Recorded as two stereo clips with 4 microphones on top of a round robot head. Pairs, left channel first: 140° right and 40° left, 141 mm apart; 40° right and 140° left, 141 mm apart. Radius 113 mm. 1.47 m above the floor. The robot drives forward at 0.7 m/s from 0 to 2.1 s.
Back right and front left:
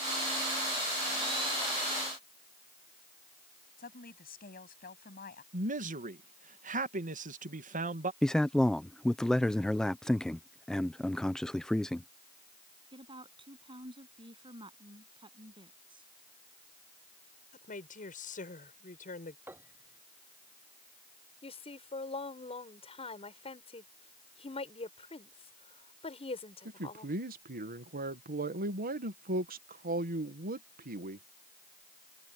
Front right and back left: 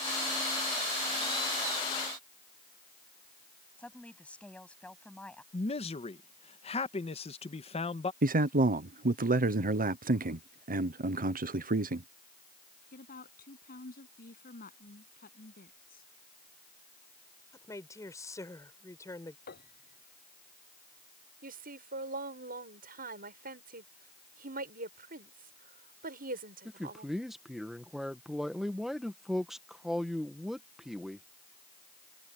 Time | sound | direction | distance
3.8 | a woman speaking | 120° right | ?
5.5 | a man speaking | 10° left | ?
8.2 | a man speaking | 135° left | ?
12.9 | a woman speaking | 20° right | ?
17.5 | a woman speaking | 110° right | ?
19.5 | a piano | 35° right | ?
21.4 | a woman speaking | 165° left | ?
26.6 | a man speaking | 55° left | ?